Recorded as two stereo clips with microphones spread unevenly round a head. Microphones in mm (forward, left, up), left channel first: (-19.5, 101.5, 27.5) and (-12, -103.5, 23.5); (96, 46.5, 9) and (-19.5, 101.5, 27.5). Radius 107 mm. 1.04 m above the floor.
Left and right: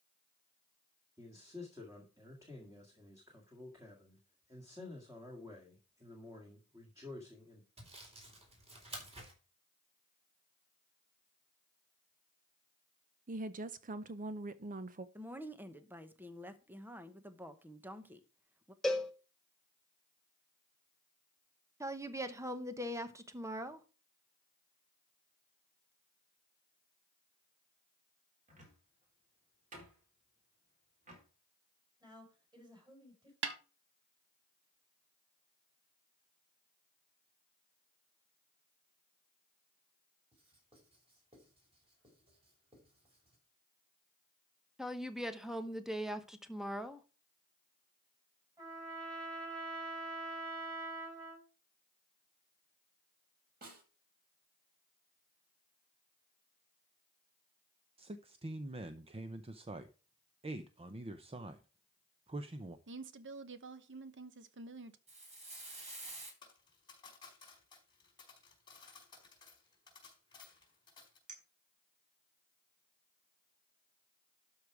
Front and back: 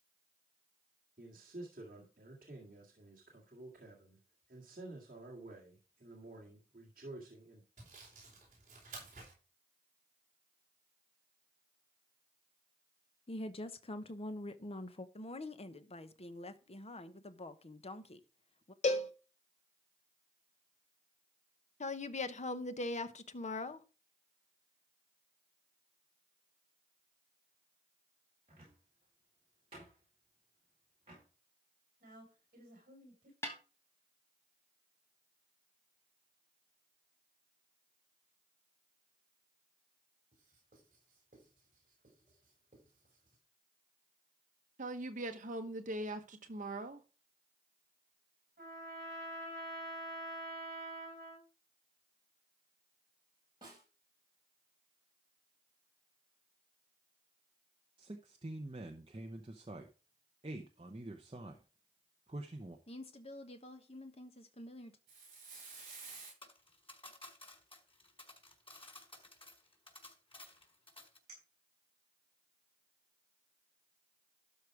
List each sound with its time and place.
1.2 s a man speaking: 165° right, 2.0 m
7.8 s sawing: 150° right, 4 m
13.3 s a woman speaking: 45° right, 0.6 m
15.2 s a woman speaking: 10° right, 0.9 m
18.8 s a cowbell: 5° left, 1.2 m
21.8 s a woman speaking: 15° right, 0.9 m
28.5 s a cupboard door: 140° right, 4 m
32.0 s a woman speaking: 160° right, 5 m
33.4 s a snare drum: 95° right, 1.3 m
40.3 s writing: 150° right, 5 m
44.8 s a woman speaking: 175° right, 1.1 m
48.6 s a trumpet: 160° right, 5.5 m
53.6 s a snare drum: 135° right, 7.5 m
58.0 s a man speaking: 145° right, 0.6 m
62.9 s a woman speaking: 65° right, 1.0 m
65.1 s frying: 145° right, 6.5 m
66.4 s a dropped coin: 20° left, 4.5 m
71.3 s a clink: 145° right, 4 m